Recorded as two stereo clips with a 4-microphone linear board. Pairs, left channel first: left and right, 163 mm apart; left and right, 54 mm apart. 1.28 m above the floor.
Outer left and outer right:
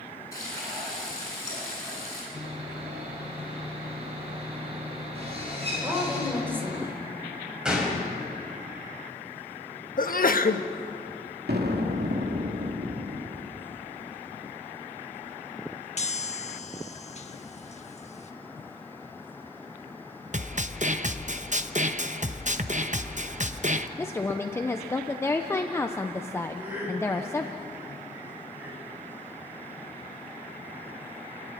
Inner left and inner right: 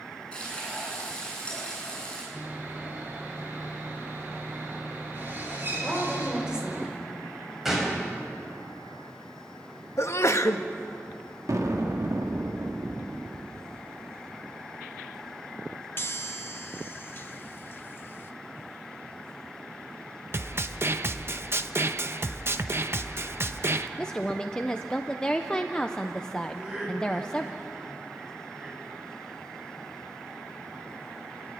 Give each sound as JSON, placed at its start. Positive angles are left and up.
{"t": 0.3, "sound": "frying", "side_deg": 20, "distance_m": 9.0}
{"t": 2.3, "sound": "sawing", "side_deg": -40, "distance_m": 6.0}
{"t": 5.8, "sound": "a woman speaking", "side_deg": -10, "distance_m": 5.0}
{"t": 7.7, "sound": "a gunshot", "side_deg": -5, "distance_m": 5.0}
{"t": 10.0, "sound": "a sneeze", "side_deg": 60, "distance_m": 1.3}
{"t": 11.5, "sound": "an explosion", "side_deg": -85, "distance_m": 2.0}
{"t": 16.0, "sound": "a chime", "side_deg": 45, "distance_m": 1.0}
{"t": 20.3, "sound": "a snare drum", "side_deg": -50, "distance_m": 0.7}
{"t": 24.0, "sound": "a woman speaking", "side_deg": 15, "distance_m": 0.8}
{"t": 26.5, "sound": "laughter", "side_deg": -10, "distance_m": 10.0}